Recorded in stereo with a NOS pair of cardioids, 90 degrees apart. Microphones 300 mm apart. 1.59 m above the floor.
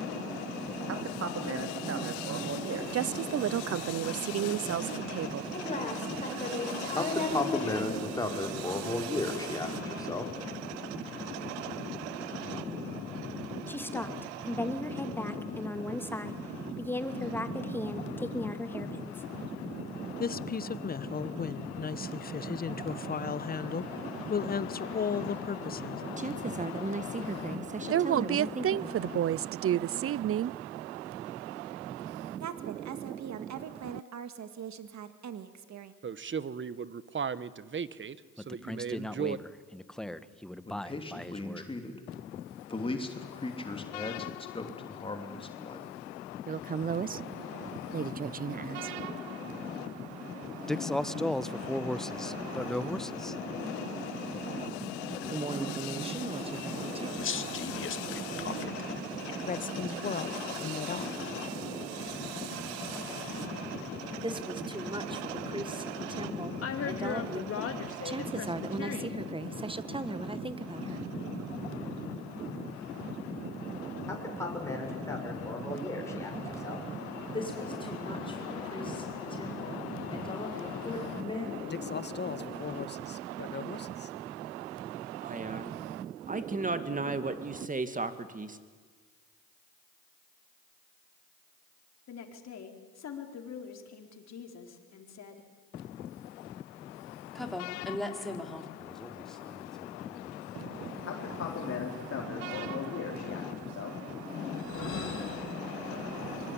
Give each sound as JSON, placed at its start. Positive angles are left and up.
{"t": 0.9, "sound": "a man speaking", "azimuth_deg": -55, "distance_m": 3.5}
{"t": 2.9, "sound": "a woman speaking", "azimuth_deg": -55, "distance_m": 0.6}
{"t": 5.5, "sound": "a woman speaking", "azimuth_deg": 25, "distance_m": 7.5}
{"t": 7.0, "sound": "a man speaking", "azimuth_deg": 10, "distance_m": 4.5}
{"t": 13.7, "sound": "a woman speaking", "azimuth_deg": 5, "distance_m": 3.0}
{"t": 20.2, "sound": "a woman speaking", "azimuth_deg": 30, "distance_m": 1.1}
{"t": 26.2, "sound": "a woman speaking", "azimuth_deg": -25, "distance_m": 1.3}
{"t": 27.9, "sound": "a woman speaking", "azimuth_deg": -50, "distance_m": 0.6}
{"t": 32.4, "sound": "a woman speaking", "azimuth_deg": -65, "distance_m": 2.0}
{"t": 36.0, "sound": "a man speaking", "azimuth_deg": -40, "distance_m": 1.3}
{"t": 38.4, "sound": "a man speaking", "azimuth_deg": 0, "distance_m": 1.5}
{"t": 40.6, "sound": "a man speaking", "azimuth_deg": 15, "distance_m": 3.0}
{"t": 46.5, "sound": "a woman speaking", "azimuth_deg": -30, "distance_m": 0.5}
{"t": 50.7, "sound": "a man speaking", "azimuth_deg": 0, "distance_m": 0.9}
{"t": 55.3, "sound": "a woman speaking", "azimuth_deg": -20, "distance_m": 0.8}
{"t": 57.2, "sound": "a man speaking", "azimuth_deg": 45, "distance_m": 1.8}
{"t": 59.4, "sound": "a woman speaking", "azimuth_deg": 30, "distance_m": 0.7}
{"t": 64.2, "sound": "a woman speaking", "azimuth_deg": -15, "distance_m": 3.5}
{"t": 66.6, "sound": "a woman speaking", "azimuth_deg": 50, "distance_m": 1.9}
{"t": 68.0, "sound": "a woman speaking", "azimuth_deg": -15, "distance_m": 1.5}
{"t": 74.1, "sound": "a man speaking", "azimuth_deg": 10, "distance_m": 6.5}
{"t": 77.3, "sound": "a woman speaking", "azimuth_deg": 15, "distance_m": 7.5}
{"t": 81.7, "sound": "a man speaking", "azimuth_deg": 35, "distance_m": 1.8}
{"t": 85.2, "sound": "a man speaking", "azimuth_deg": -25, "distance_m": 2.5}
{"t": 92.1, "sound": "a woman speaking", "azimuth_deg": 60, "distance_m": 4.0}
{"t": 97.3, "sound": "a woman speaking", "azimuth_deg": 0, "distance_m": 3.5}
{"t": 98.8, "sound": "a man speaking", "azimuth_deg": 0, "distance_m": 4.5}
{"t": 101.1, "sound": "a man speaking", "azimuth_deg": 50, "distance_m": 4.5}
{"t": 104.5, "sound": "a whoosh", "azimuth_deg": 50, "distance_m": 4.5}